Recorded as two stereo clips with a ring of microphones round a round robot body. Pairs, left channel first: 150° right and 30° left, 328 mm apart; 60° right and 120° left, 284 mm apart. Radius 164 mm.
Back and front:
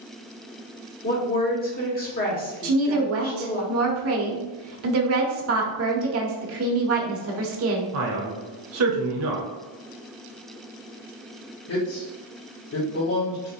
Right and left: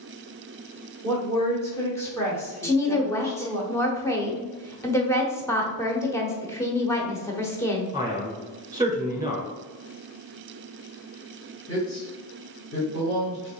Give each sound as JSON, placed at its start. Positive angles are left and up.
{"t": 1.0, "sound": "a woman speaking", "azimuth_deg": -130, "distance_m": 1.4}
{"t": 2.6, "sound": "a woman speaking", "azimuth_deg": 15, "distance_m": 1.0}
{"t": 7.9, "sound": "a man speaking", "azimuth_deg": 45, "distance_m": 1.9}
{"t": 11.7, "sound": "a man speaking", "azimuth_deg": -115, "distance_m": 2.5}